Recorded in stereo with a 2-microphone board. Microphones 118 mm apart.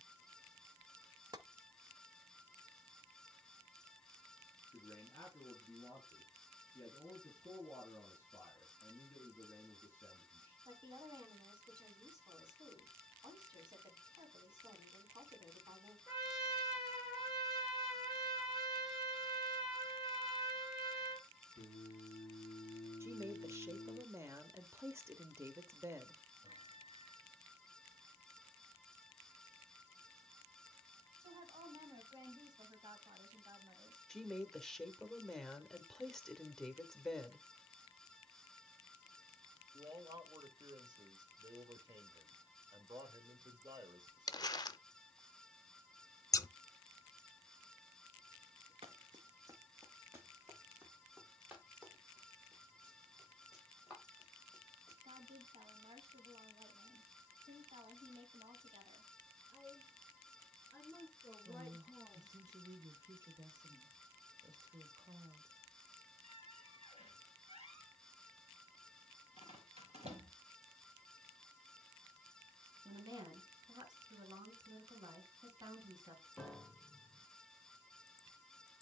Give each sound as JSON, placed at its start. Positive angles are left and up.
{"t": 1.3, "sound": "tapping", "side_deg": -35, "distance_m": 0.8}
{"t": 4.7, "sound": "a man speaking", "side_deg": 15, "distance_m": 4.5}
{"t": 10.7, "sound": "a woman speaking", "side_deg": -40, "distance_m": 3.5}
{"t": 16.1, "sound": "a trumpet", "side_deg": -5, "distance_m": 5.5}
{"t": 21.6, "sound": "singing", "side_deg": -55, "distance_m": 3.5}
{"t": 23.0, "sound": "a woman speaking", "side_deg": -25, "distance_m": 1.0}
{"t": 26.4, "sound": "a microwave", "side_deg": -35, "distance_m": 1.7}
{"t": 31.2, "sound": "a woman speaking", "side_deg": -35, "distance_m": 3.0}
{"t": 34.1, "sound": "a woman speaking", "side_deg": 5, "distance_m": 1.0}
{"t": 39.7, "sound": "a man speaking", "side_deg": -40, "distance_m": 1.4}
{"t": 44.3, "sound": "crumpling", "side_deg": 35, "distance_m": 0.5}
{"t": 46.3, "sound": "scissors", "side_deg": 30, "distance_m": 0.5}
{"t": 48.8, "sound": "running footsteps", "side_deg": -50, "distance_m": 1.2}
{"t": 55.0, "sound": "a woman speaking", "side_deg": -60, "distance_m": 2.5}
{"t": 59.5, "sound": "a woman speaking", "side_deg": 15, "distance_m": 4.5}
{"t": 61.5, "sound": "a woman speaking", "side_deg": -35, "distance_m": 1.0}
{"t": 66.2, "sound": "a squeak", "side_deg": -65, "distance_m": 3.5}
{"t": 72.8, "sound": "a woman speaking", "side_deg": -35, "distance_m": 3.5}
{"t": 76.4, "sound": "a piano", "side_deg": 0, "distance_m": 1.1}